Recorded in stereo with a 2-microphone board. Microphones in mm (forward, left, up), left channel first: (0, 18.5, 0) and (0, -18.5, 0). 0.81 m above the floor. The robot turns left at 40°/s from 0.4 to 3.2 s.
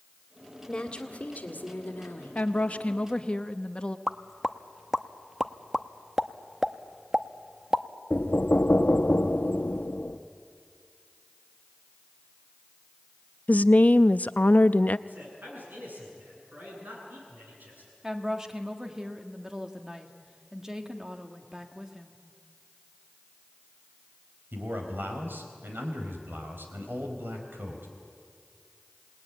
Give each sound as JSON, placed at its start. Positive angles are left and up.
{"t": 0.7, "sound": "a woman speaking", "azimuth_deg": 155, "distance_m": 2.0}
{"t": 2.4, "sound": "a woman speaking", "azimuth_deg": 70, "distance_m": 1.0}
{"t": 4.1, "sound": "a pop", "side_deg": -15, "distance_m": 0.7}
{"t": 8.1, "sound": "knocking", "side_deg": 60, "distance_m": 1.1}
{"t": 13.5, "sound": "a woman speaking", "side_deg": 45, "distance_m": 0.5}
{"t": 15.1, "sound": "a man speaking", "side_deg": -60, "distance_m": 10.0}
{"t": 18.0, "sound": "a woman speaking", "side_deg": -15, "distance_m": 1.7}
{"t": 24.5, "sound": "a man speaking", "side_deg": -80, "distance_m": 4.0}